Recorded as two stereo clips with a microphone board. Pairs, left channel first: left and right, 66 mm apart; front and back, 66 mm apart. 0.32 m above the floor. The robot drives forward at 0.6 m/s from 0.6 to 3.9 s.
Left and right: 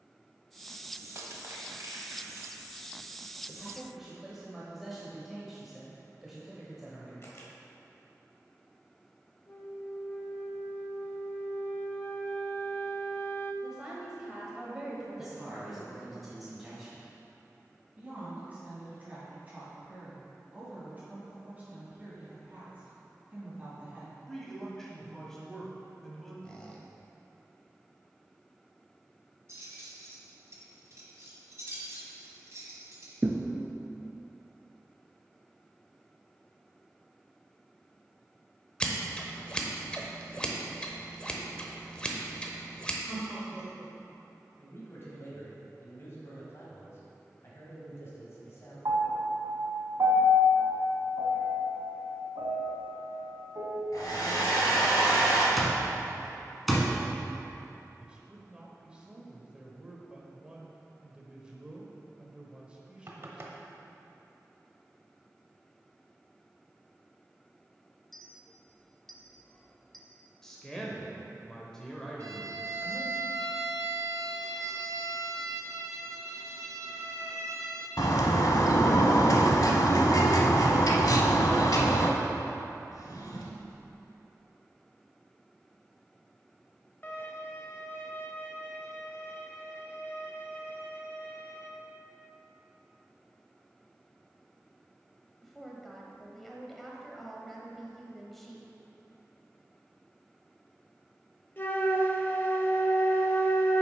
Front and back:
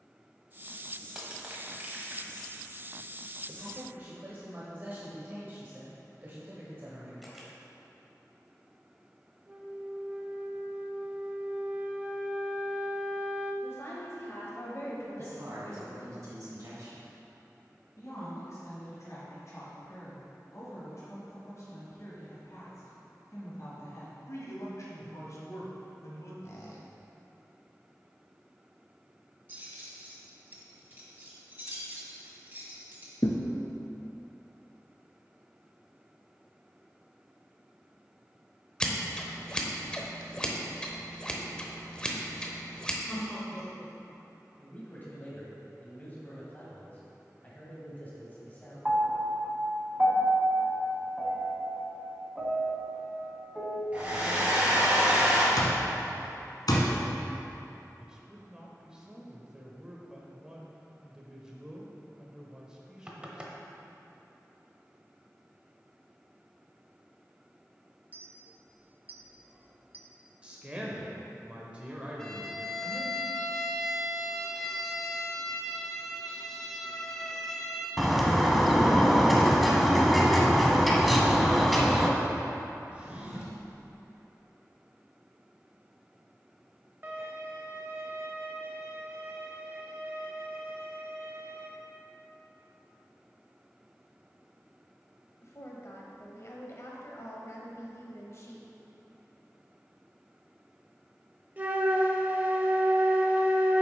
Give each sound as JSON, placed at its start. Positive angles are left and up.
{"t": 1.1, "sound": "crushing", "azimuth_deg": -100, "distance_m": 1.4}
{"t": 3.5, "sound": "a man speaking", "azimuth_deg": -175, "distance_m": 0.9}
{"t": 7.2, "sound": "a camera shutter", "azimuth_deg": 90, "distance_m": 1.2}
{"t": 9.5, "sound": "a flute", "azimuth_deg": 125, "distance_m": 0.6}
{"t": 13.6, "sound": "a woman speaking", "azimuth_deg": -15, "distance_m": 1.2}
{"t": 15.2, "sound": "a man speaking", "azimuth_deg": -175, "distance_m": 1.9}
{"t": 18.0, "sound": "a woman speaking", "azimuth_deg": -30, "distance_m": 2.5}
{"t": 24.3, "sound": "a man speaking", "azimuth_deg": 10, "distance_m": 1.7}
{"t": 26.4, "sound": "a squeak", "azimuth_deg": 20, "distance_m": 1.1}
{"t": 29.5, "sound": "keys jangling", "azimuth_deg": -125, "distance_m": 1.3}
{"t": 33.2, "sound": "a thud", "azimuth_deg": -20, "distance_m": 0.8}
{"t": 38.8, "sound": "scissors", "azimuth_deg": 45, "distance_m": 0.8}
{"t": 43.1, "sound": "laughter", "azimuth_deg": -60, "distance_m": 1.3}
{"t": 44.6, "sound": "a man speaking", "azimuth_deg": 55, "distance_m": 2.0}
{"t": 48.9, "sound": "a piano", "azimuth_deg": -100, "distance_m": 1.0}
{"t": 53.9, "sound": "a hair dryer", "azimuth_deg": 115, "distance_m": 2.0}
{"t": 55.6, "sound": "an alarm clock", "azimuth_deg": 0, "distance_m": 1.1}
{"t": 58.0, "sound": "a man speaking", "azimuth_deg": -120, "distance_m": 1.0}
{"t": 63.1, "sound": "knocking", "azimuth_deg": -110, "distance_m": 0.9}
{"t": 68.1, "sound": "a clink", "azimuth_deg": 170, "distance_m": 0.6}
{"t": 70.4, "sound": "a man speaking", "azimuth_deg": 155, "distance_m": 0.9}
{"t": 72.2, "sound": "a violin", "azimuth_deg": -80, "distance_m": 0.8}
{"t": 78.0, "sound": "a bird", "azimuth_deg": 90, "distance_m": 0.7}
{"t": 82.9, "sound": "a drawer", "azimuth_deg": 110, "distance_m": 1.1}
{"t": 87.0, "sound": "a violin", "azimuth_deg": 135, "distance_m": 0.8}
{"t": 95.4, "sound": "a woman speaking", "azimuth_deg": 5, "distance_m": 1.2}
{"t": 101.6, "sound": "a flute", "azimuth_deg": 130, "distance_m": 0.6}